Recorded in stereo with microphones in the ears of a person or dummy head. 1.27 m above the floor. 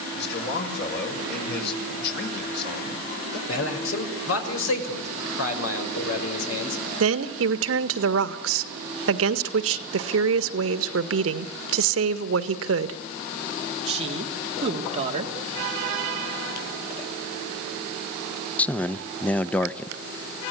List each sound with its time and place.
0.1 s a man speaking: 60° left (ahead or behind), 5.5 m
3.5 s a man speaking: 85° left, 5.5 m
7.0 s a woman speaking: 70° right (ahead or behind), 1.6 m
13.9 s a woman speaking: 30° right (ahead or behind), 3 m
18.6 s a man speaking: 10° left (ahead or behind), 0.8 m